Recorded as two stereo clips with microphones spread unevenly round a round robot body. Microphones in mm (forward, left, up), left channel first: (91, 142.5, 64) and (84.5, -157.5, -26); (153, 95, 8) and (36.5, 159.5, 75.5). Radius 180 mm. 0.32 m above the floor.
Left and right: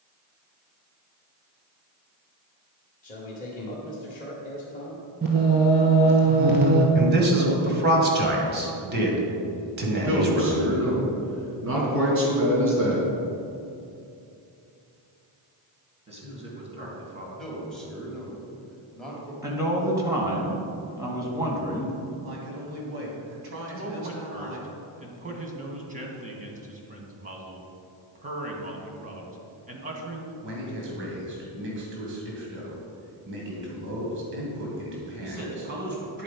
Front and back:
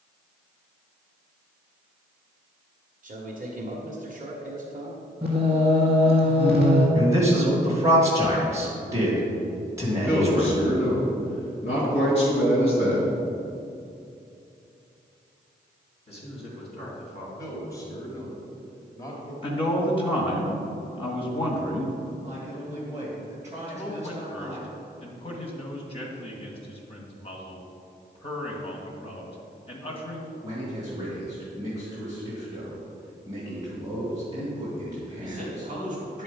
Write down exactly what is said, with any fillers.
And this is what the frost giants did to No, Naheshwar. sir, no. Not quite so bad as that. As soon as it was dark, the fox. No, sir, no. Not quite. And all the time, I was wondering. I could only wait and try as Smoke best went I first might. and put his nose gently against his friend's muzzle, purring while he rubbed, and uttering, When it has raised, mix to a stiff dough, make into loaves and put into pans. You said the colors were pretty.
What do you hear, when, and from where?
3.0 s a man speaking: 165° left, 1.3 m
5.2 s singing: 160° right, 1.0 m
7.0 s a man speaking: 115° right, 1.7 m
10.0 s a man speaking: 55° right, 3.5 m
16.1 s a man speaking: 30° right, 3.5 m
17.4 s a man speaking: 15° right, 2 m
19.4 s a man speaking: 25° right, 1.8 m
22.2 s a man speaking: 115° right, 2 m
23.7 s a man speaking: 35° right, 2 m
30.4 s a man speaking: 120° right, 1.8 m
35.2 s a man speaking: 140° right, 2.5 m